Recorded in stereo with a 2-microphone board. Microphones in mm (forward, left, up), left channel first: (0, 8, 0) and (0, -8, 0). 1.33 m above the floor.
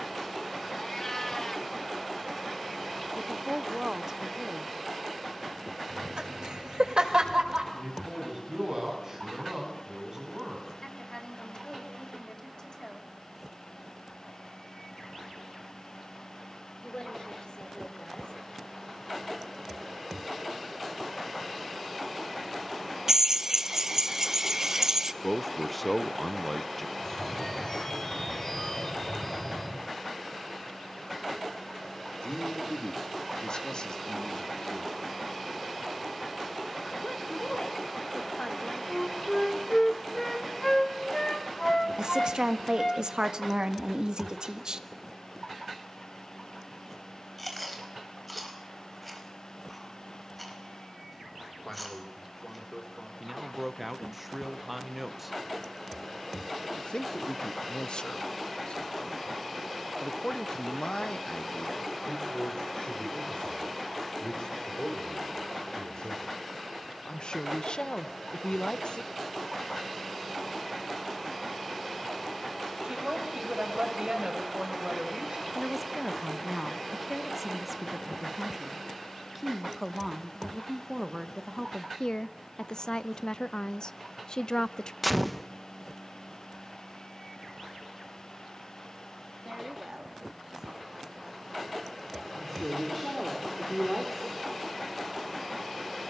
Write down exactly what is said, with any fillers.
With the whole world to behave. When he pulled his bill out, sure enough, there was a worm. After having completely from your head to toe. You wouldn't manage to say who it was. Both were so unlike Jim. Julie Diddy discusses the A six-strand plait is hard to learn and easy to teach. He now broke out in shrill high notes. I think that we can answer, said Button. But according to my idea, which words should be emphasized, which motivated the attention? I'm sure we shall, if we likes it. She told me you would have left Vienna before the letter reached you. There was care upon it now, a care that seemed to speak of open country. Keen, prolonged, but looking forward with the hope of here, at the sight which met her eyes, she dropped the tr- Very well. I'm sure we shall, if we likes it.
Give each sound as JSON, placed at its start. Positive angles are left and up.
{"t": 0.8, "sound": "a cat meowing", "side_deg": 25, "distance_m": 0.8}
{"t": 3.2, "sound": "a woman speaking", "side_deg": -30, "distance_m": 0.9}
{"t": 5.9, "sound": "laughter", "side_deg": -70, "distance_m": 5.5}
{"t": 7.7, "sound": "a man speaking", "side_deg": -30, "distance_m": 9.5}
{"t": 10.8, "sound": "a woman speaking", "side_deg": 35, "distance_m": 4.5}
{"t": 16.8, "sound": "a woman speaking", "side_deg": 75, "distance_m": 4.5}
{"t": 23.1, "sound": "a drill", "side_deg": -30, "distance_m": 0.6}
{"t": 25.2, "sound": "a man speaking", "side_deg": 0, "distance_m": 0.7}
{"t": 27.0, "sound": "a phone ringing", "side_deg": 20, "distance_m": 4.0}
{"t": 32.2, "sound": "a man speaking", "side_deg": 60, "distance_m": 2.0}
{"t": 37.0, "sound": "a woman speaking", "side_deg": 60, "distance_m": 3.0}
{"t": 38.9, "sound": "a flute", "side_deg": 20, "distance_m": 2.0}
{"t": 42.0, "sound": "a woman speaking", "side_deg": -50, "distance_m": 1.7}
{"t": 47.4, "sound": "chewing", "side_deg": 10, "distance_m": 5.0}
{"t": 51.6, "sound": "a man speaking", "side_deg": 20, "distance_m": 4.0}
{"t": 53.2, "sound": "a man speaking", "side_deg": -15, "distance_m": 1.2}
{"t": 56.7, "sound": "a man speaking", "side_deg": 75, "distance_m": 0.7}
{"t": 62.1, "sound": "a man speaking", "side_deg": 65, "distance_m": 4.5}
{"t": 67.0, "sound": "a woman speaking", "side_deg": 60, "distance_m": 0.8}
{"t": 72.8, "sound": "a woman speaking", "side_deg": -60, "distance_m": 5.5}
{"t": 75.5, "sound": "a woman speaking", "side_deg": 0, "distance_m": 1.3}
{"t": 82.0, "sound": "a woman speaking", "side_deg": 55, "distance_m": 0.6}
{"t": 85.0, "sound": "a gunshot", "side_deg": 5, "distance_m": 0.9}
{"t": 89.5, "sound": "a woman speaking", "side_deg": -30, "distance_m": 3.0}
{"t": 92.3, "sound": "a woman speaking", "side_deg": 15, "distance_m": 4.5}